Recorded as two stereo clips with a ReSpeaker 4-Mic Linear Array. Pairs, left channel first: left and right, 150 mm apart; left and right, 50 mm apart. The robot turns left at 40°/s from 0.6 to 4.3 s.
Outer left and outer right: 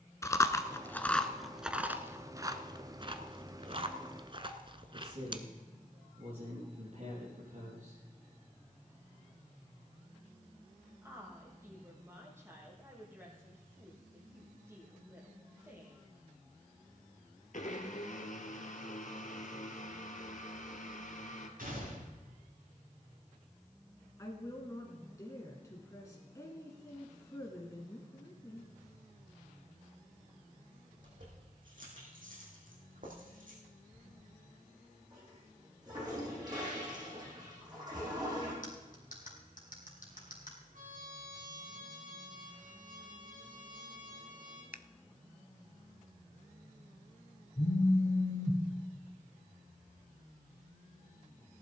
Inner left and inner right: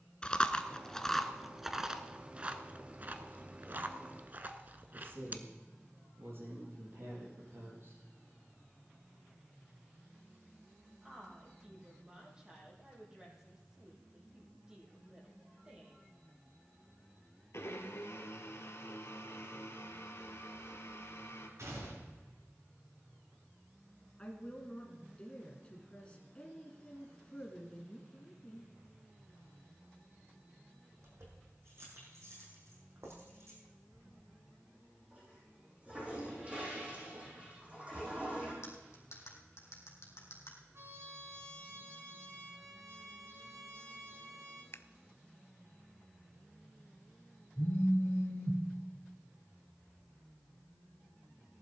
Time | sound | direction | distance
0.2 | chewing | 20° left (ahead or behind) | 0.8 m
4.9 | a man speaking | 60° right (ahead or behind) | 5 m
11.0 | a woman speaking | 15° right (ahead or behind) | 4.5 m
17.5 | a blender | 65° left (ahead or behind) | 1.7 m
21.6 | a gunshot | 75° right (ahead or behind) | 6.5 m
24.2 | a woman speaking | 25° left (ahead or behind) | 1.8 m
31.0 | keys jangling | 70° right (ahead or behind) | 5 m
33.9 | a toilet flushing | 30° right (ahead or behind) | 4.5 m
38.6 | cutlery clinking | 70° left (ahead or behind) | 3 m
40.7 | a trumpet | 70° right (ahead or behind) | 3 m
44.7 | scissors | 70° left (ahead or behind) | 0.5 m
47.6 | a phone buzzing | 50° left (ahead or behind) | 2.5 m